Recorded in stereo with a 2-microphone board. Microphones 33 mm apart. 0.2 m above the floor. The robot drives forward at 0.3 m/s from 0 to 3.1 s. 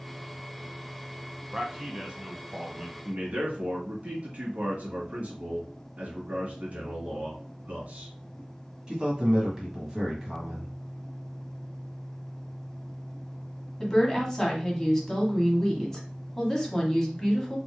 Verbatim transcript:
Rakib has no following. We may therefore repeat the two parts of our principle as regards to the general law, thus. He thought the meadow people very common. The bird outside had used dull green weeds, while this one used beautiful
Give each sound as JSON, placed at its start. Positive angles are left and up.
{"t": 1.5, "sound": "a man speaking", "side_deg": -20, "distance_m": 1.3}
{"t": 3.0, "sound": "a man speaking", "side_deg": -45, "distance_m": 1.7}
{"t": 8.9, "sound": "a man speaking", "side_deg": -25, "distance_m": 1.6}
{"t": 13.8, "sound": "a woman speaking", "side_deg": 15, "distance_m": 1.4}